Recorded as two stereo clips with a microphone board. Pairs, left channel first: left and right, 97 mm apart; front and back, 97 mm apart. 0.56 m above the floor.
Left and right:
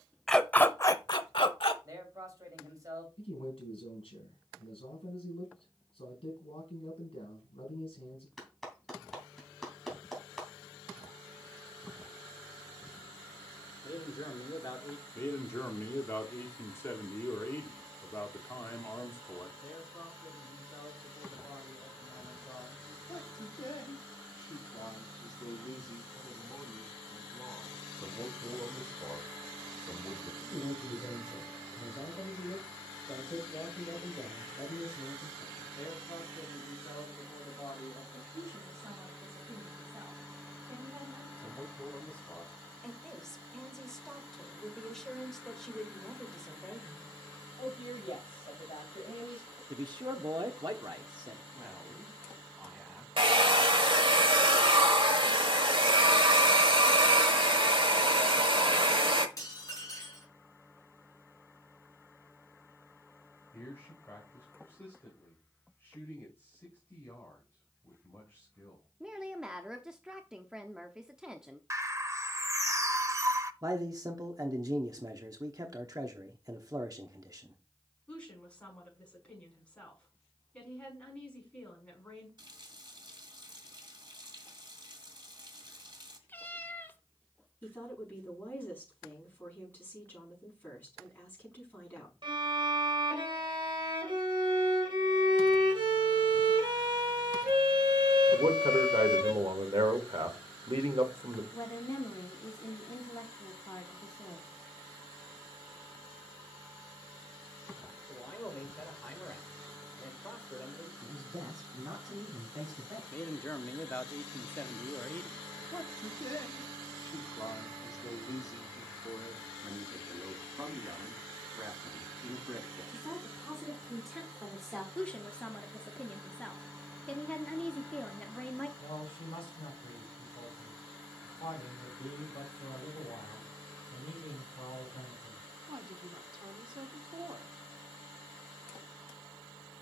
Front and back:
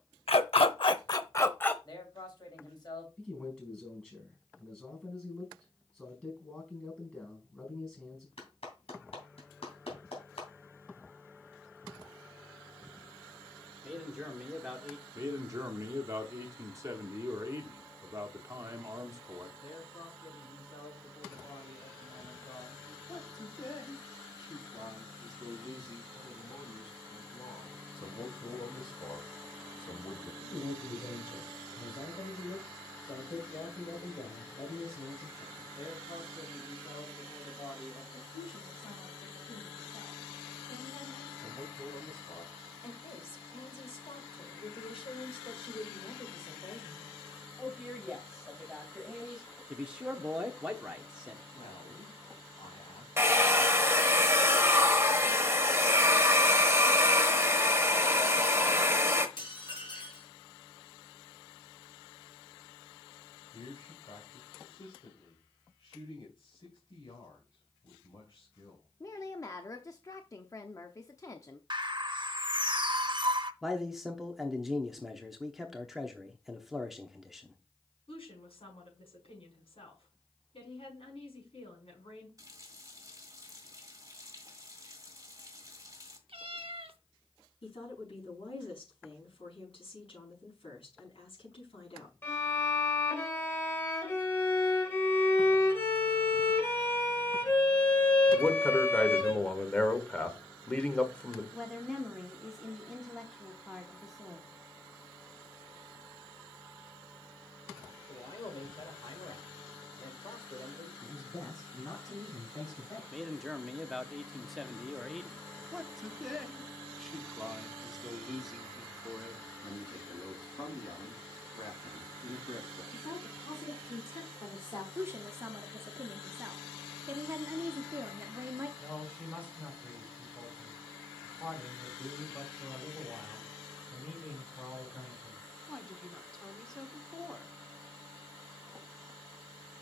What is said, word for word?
There, prostrating himself, he went to his own chair, and as often as he looked, saw Dick walking up and down, rubbing his hands. Made in Germany about eight. Made in Germany about eighteen seventy or eighty, about the time Arms collected. There, prostrating himself before the body of the man of God. What today? She cried, as though losing one of the motives was wrong. Some would pull on the spark, some would look. He went to his own chair, and as often as he looked, saw Dick walking up and down, rubbing his hands and feet. There, prostrating himself before the body of the usually someone disappeared himself. But he had not. Some would pull on the spark. At this, Pansy stopped her with the assurance that she would never disobey him. Oh dear, yes, said the doctor. And to be sure, boy, quite right, said well. Here she practiced persistently, shooting at sixty yards with much skill. Merely a matter of distracting friend Murphy's attention. By these simple and ingenious measures, we kept our treasury in a flourishing condition. Lucian was somewhat of this opinion himself, yet he had an uneasy feeling that Vrain... He thought it would be the wisest thing for him to see Jonathan first and ask him to find out. The woodcutter guided him along a narrow path leading up from the... Whether memory is in the intellectual part of the soul. Why will they try to hide her out? And prosper under... It was best not to meet him face to face. Made in Germany about eighteen seventy or eighty. What today? She cried, as though losing him forever. When you take the road from young, rapidly, in a grip. He felt a positive contempt for himself. Lucian was somewhat of his opinion himself. Yet he had an uneasy feeling that Ray might... Well, she must not breathe, he told him. Pardon will be but for a little while, and leaving for all eternity. Why did you not tell me so before?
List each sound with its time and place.
0.3 s a dog barking: 5° left, 0.7 m; by 1.8 s 75° left, 0.8 m
1.9 s a man speaking: 40° right, 3.5 m
3.2 s a man speaking: 75° left, 4 m
8.4 s a clap: 5° left, 3 m
13.8 s a man speaking: 100° left, 1.8 m
15.2 s a man speaking: 140° left, 1.2 m
19.6 s a man speaking: 20° left, 4 m
23.1 s a man speaking: 45° left, 3.5 m
26.1 s a man speaking: 15° left, 5.5 m
27.9 s a man speaking: 20° right, 2.5 m
30.4 s a man speaking: 30° left, 2 m
35.7 s a man speaking: 35° left, 4 m
38.3 s a woman speaking: 30° right, 3 m
41.4 s a man speaking: 15° left, 3.5 m
42.8 s a woman speaking: 5° left, 1.8 m
47.6 s a woman speaking: 85° left, 3 m
49.7 s a man speaking: 105° right, 0.9 m
51.5 s a man speaking: 5° right, 4.5 m
53.2 s a hair dryer: 120° right, 1.0 m
59.4 s dishes clattering: 35° left, 4.5 m
63.5 s a man speaking: 25° left, 2.5 m
69.0 s a woman speaking: 15° right, 0.7 m
71.7 s a bird: 145° right, 0.6 m
73.6 s a man speaking: 95° right, 0.9 m
78.1 s a woman speaking: 15° left, 5.5 m
82.4 s a running tap: 130° right, 1.7 m
86.3 s a cat meowing: 160° left, 0.7 m
87.6 s a woman speaking: 20° left, 5.5 m
92.2 s a violin: 65° right, 2 m
98.3 s a man speaking: 75° right, 1.5 m
101.5 s a woman speaking: 90° left, 1.4 m
108.1 s a man speaking: 20° left, 2 m
111.0 s a man speaking: 55° right, 3.5 m
113.1 s a man speaking: 90° left, 0.6 m
115.7 s a man speaking: 95° left, 1.2 m
119.6 s a man speaking: 30° right, 4 m
122.9 s a woman speaking: straight ahead, 1.6 m
125.0 s a woman speaking: 155° left, 1.3 m
128.8 s a man speaking: 75° left, 3 m
135.7 s a woman speaking: 80° right, 1.1 m